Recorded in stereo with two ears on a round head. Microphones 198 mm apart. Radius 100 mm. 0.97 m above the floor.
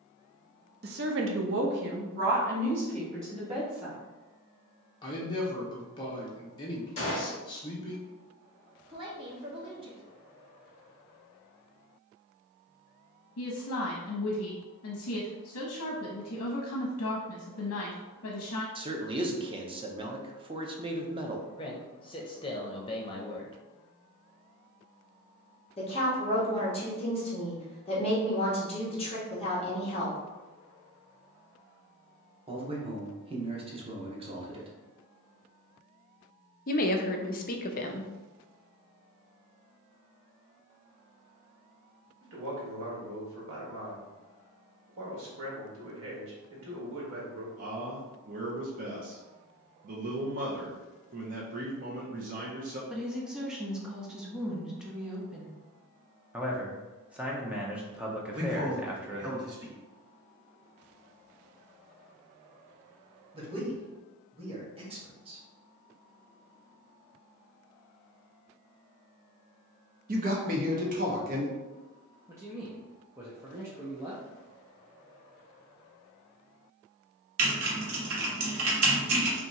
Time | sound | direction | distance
0.8 | a woman speaking | 45° right (ahead or behind) | 0.6 m
5.0 | a man speaking | 20° left (ahead or behind) | 0.9 m
7.0 | a gunshot | 30° left (ahead or behind) | 1.6 m
8.9 | a woman speaking | 25° right (ahead or behind) | 1.6 m
13.4 | a woman speaking | 75° left (ahead or behind) | 0.7 m
18.8 | a man speaking | 25° right (ahead or behind) | 0.6 m
21.6 | a man speaking | 25° left (ahead or behind) | 0.6 m
25.8 | a woman speaking | 25° left (ahead or behind) | 1.3 m
32.5 | a man speaking | 25° right (ahead or behind) | 1.0 m
36.7 | a woman speaking | 40° left (ahead or behind) | 0.5 m
42.2 | a man speaking | 65° right (ahead or behind) | 1.6 m
47.6 | a man speaking | 40° right (ahead or behind) | 0.8 m
52.9 | a woman speaking | 5° right (ahead or behind) | 1.0 m
56.3 | a man speaking | 5° right (ahead or behind) | 0.6 m
58.3 | a man speaking | 20° right (ahead or behind) | 1.8 m
63.3 | a man speaking | 25° right (ahead or behind) | 1.3 m
70.1 | a man speaking | 40° right (ahead or behind) | 0.9 m
72.3 | a man speaking | 15° right (ahead or behind) | 0.6 m
77.4 | typing on a keyboard | 70° right (ahead or behind) | 1.3 m